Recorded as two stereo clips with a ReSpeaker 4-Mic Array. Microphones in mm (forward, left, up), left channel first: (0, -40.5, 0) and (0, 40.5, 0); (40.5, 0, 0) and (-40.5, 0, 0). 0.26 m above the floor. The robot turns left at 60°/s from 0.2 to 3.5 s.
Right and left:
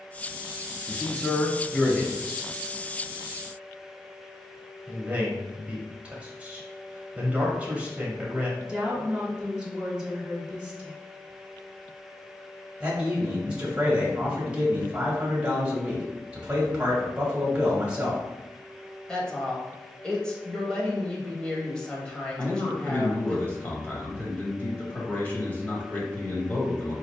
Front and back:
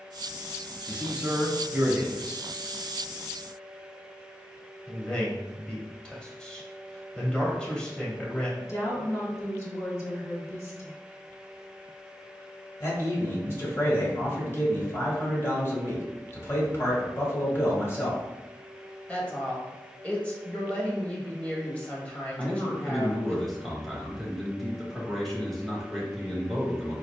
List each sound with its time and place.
0.9 s a man speaking: 130° right, 1.0 m; by 2.4 s 135° left, 1.0 m
4.9 s a man speaking: 60° left, 1.0 m
8.6 s a woman speaking: 20° left, 1.1 m
12.8 s a man speaking: 30° left, 1.1 m
19.1 s a woman speaking: 30° right, 0.9 m
22.4 s a man speaking: 85° right, 1.0 m